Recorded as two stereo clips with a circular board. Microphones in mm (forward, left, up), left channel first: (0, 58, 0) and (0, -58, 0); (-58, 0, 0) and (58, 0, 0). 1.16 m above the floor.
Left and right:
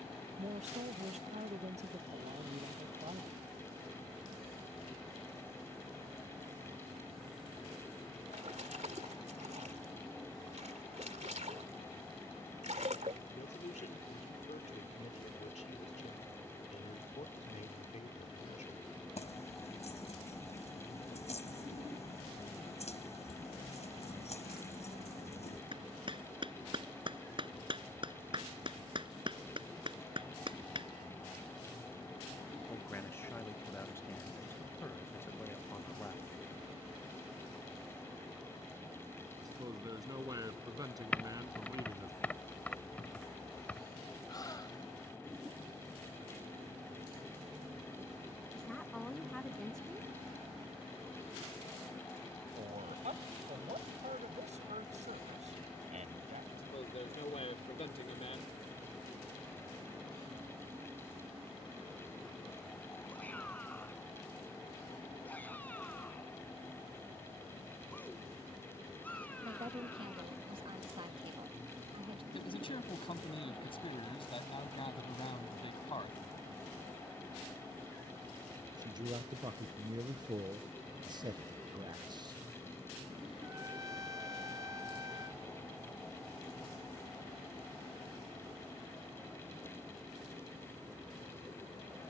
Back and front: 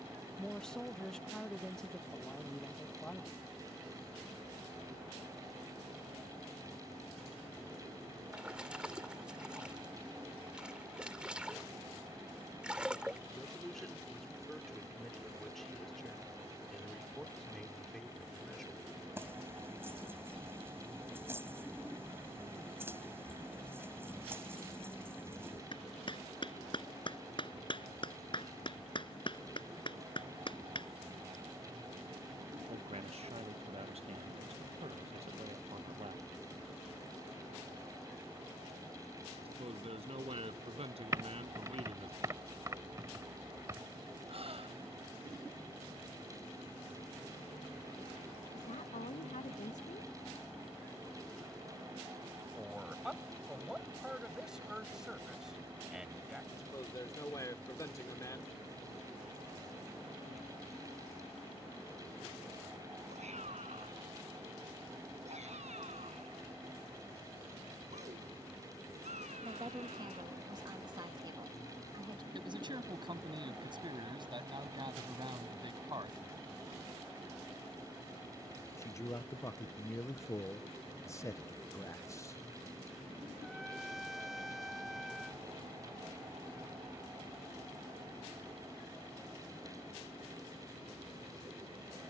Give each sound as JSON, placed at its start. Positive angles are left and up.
{"t": 0.4, "sound": "a woman speaking", "azimuth_deg": -95}
{"t": 2.1, "sound": "a man speaking", "azimuth_deg": -105}
{"t": 8.3, "sound": "a splash", "azimuth_deg": -80}
{"t": 13.3, "sound": "a man speaking", "azimuth_deg": 95}
{"t": 19.2, "sound": "keys jangling", "azimuth_deg": 70}
{"t": 25.7, "sound": "a clap", "azimuth_deg": -135}
{"t": 32.7, "sound": "a man speaking", "azimuth_deg": 20}
{"t": 39.4, "sound": "a man speaking", "azimuth_deg": -30}
{"t": 41.1, "sound": "typing on a keyboard", "azimuth_deg": 25}
{"t": 44.3, "sound": "a gasp", "azimuth_deg": 35}
{"t": 48.5, "sound": "a woman speaking", "azimuth_deg": 175}
{"t": 52.6, "sound": "a man speaking", "azimuth_deg": -85}
{"t": 56.5, "sound": "a man speaking", "azimuth_deg": 120}
{"t": 63.1, "sound": "a shout", "azimuth_deg": 15}
{"t": 69.4, "sound": "a woman speaking", "azimuth_deg": -50}
{"t": 72.3, "sound": "a man speaking", "azimuth_deg": 50}
{"t": 78.8, "sound": "a man speaking", "azimuth_deg": -125}
{"t": 83.4, "sound": "a trumpet", "azimuth_deg": -85}